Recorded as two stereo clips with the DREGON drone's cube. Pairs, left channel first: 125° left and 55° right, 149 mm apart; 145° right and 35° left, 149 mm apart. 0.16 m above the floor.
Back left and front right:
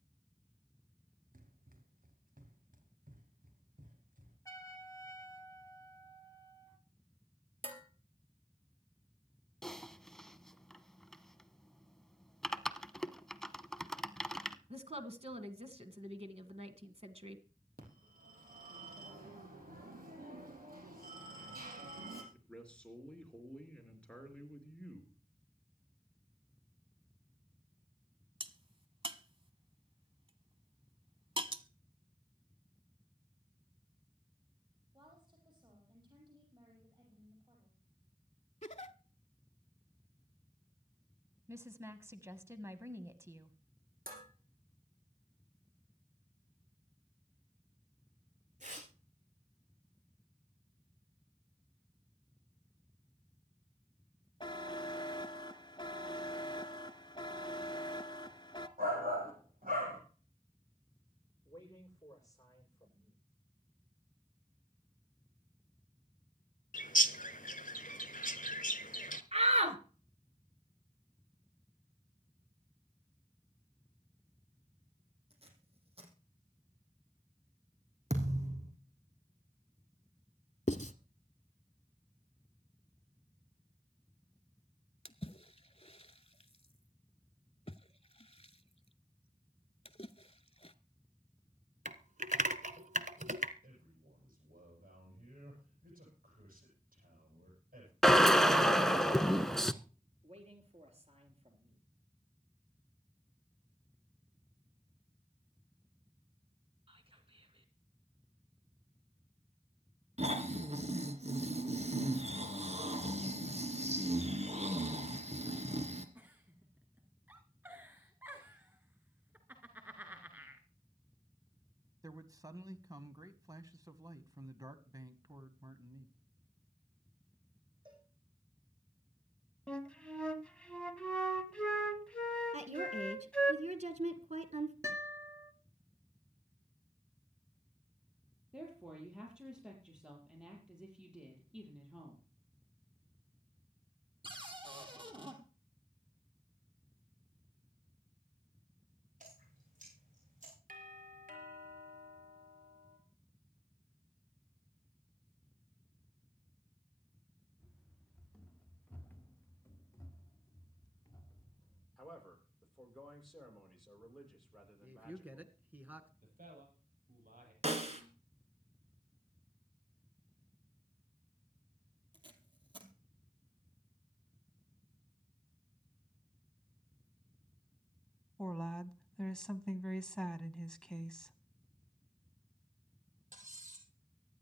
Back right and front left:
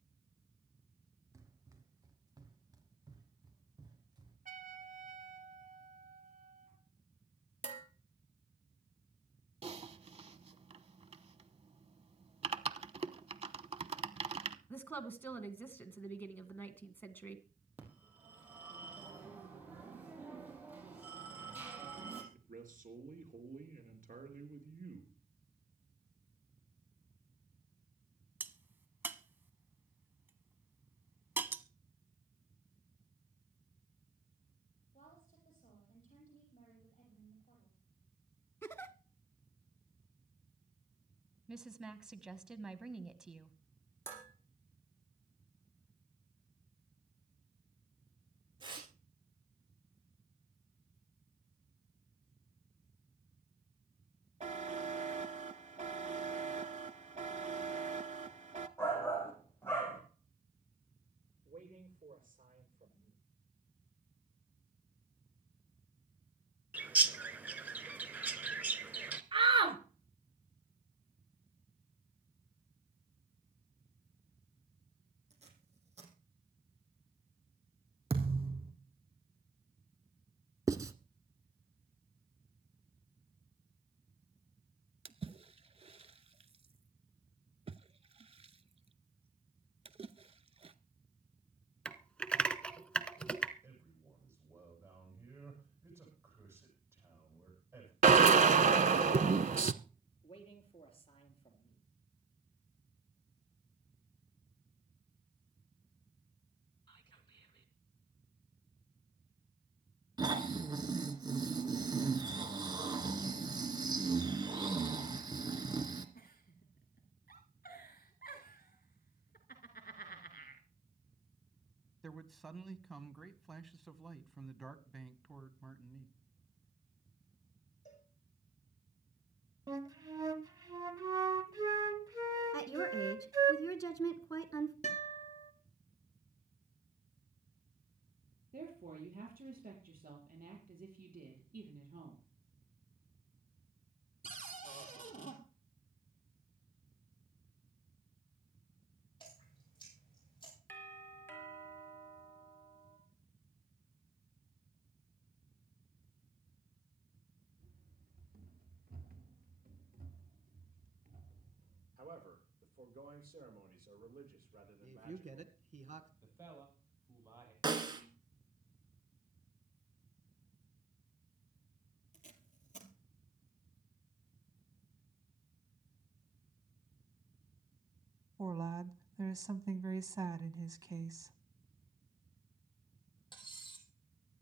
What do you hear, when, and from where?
1.3 s running footsteps: 35° right, 3 m; by 4.3 s 30° right, 5 m
4.5 s a trumpet: 55° left, 2.5 m
7.6 s dishes clattering: 105° right, 3 m
9.6 s typing on a keyboard: 40° left, 0.9 m
14.7 s a woman speaking: 75° right, 2 m
17.8 s a phone ringing: 45° right, 5 m
22.3 s a man speaking: 40° left, 4 m
28.4 s a crack: 35° right, 1.0 m
34.9 s a woman speaking: 115° right, 6.5 m
38.6 s a giggle: 145° left, 0.9 m
41.5 s a woman speaking: 40° right, 1.1 m
44.1 s dishes clattering: 70° right, 7 m
48.6 s tearing paper: 20° right, 7 m
54.4 s a buzzer: 70° left, 0.9 m
58.8 s a shout: 70° right, 9.5 m
61.5 s a man speaking: 55° left, 8.5 m
66.7 s a bird: 110° left, 1.2 m
69.3 s a shout: 15° right, 2.5 m
75.3 s tape being pulled: 5° right, 4.5 m
78.1 s a thud: 15° right, 3 m
80.7 s writing: 100° left, 1.1 m
85.0 s a splash: 80° left, 0.8 m
91.8 s typing on a keyboard: 65° right, 1.1 m
93.6 s a man speaking: 40° right, 9.5 m
98.0 s a drill: 35° left, 0.9 m
100.2 s a man speaking: 100° right, 4.5 m
106.9 s whispering: 95° right, 2.5 m
110.2 s snoring: 25° right, 1.9 m
116.2 s a giggle: 130° right, 3.5 m
122.0 s a man speaking: 55° right, 1.2 m
127.8 s a cowbell: 110° right, 6.5 m
129.7 s a flute: 50° left, 1.5 m
132.5 s a woman speaking: 80° right, 2 m
134.8 s a guitar: 125° right, 1.9 m
138.5 s a woman speaking: 30° left, 5 m
144.2 s a cupboard door: 110° right, 3.5 m
149.2 s dripping: 85° right, 9.5 m
150.7 s a doorbell: 70° right, 5 m
157.6 s running footsteps: 30° left, 2.5 m; by 161.9 s 65° left, 4 m
162.0 s a man speaking: 35° left, 7 m
164.8 s a man speaking: 20° left, 2.5 m
166.2 s a man speaking: 40° right, 8 m
167.6 s a snare drum: 20° right, 3 m
172.1 s tape being pulled: 115° right, 2.5 m
178.4 s a woman speaking: 45° left, 1.1 m
183.3 s cutlery clinking: 90° right, 3.5 m